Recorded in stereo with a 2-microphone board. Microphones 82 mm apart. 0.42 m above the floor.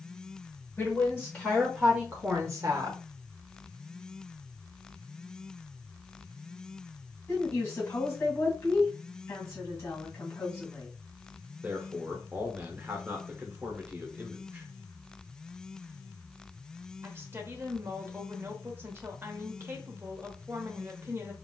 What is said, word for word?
Goodwin's Chirapati Corn Salve. Didn't you suppose they would be? Answered Adela composedly. Therefore, all men have not the conformity of image. I've studied and mulled over notebooks until I'm incapable of forming an opinion of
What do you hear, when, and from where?
0.8 s a woman speaking: 25° left (ahead or behind), 1.6 m; by 3.0 s 50° right (ahead or behind), 1.3 m
7.3 s a woman speaking: 35° left (ahead or behind), 2.5 m
11.6 s a man speaking: 20° right (ahead or behind), 1.1 m
17.0 s a woman speaking: 30° right (ahead or behind), 1.1 m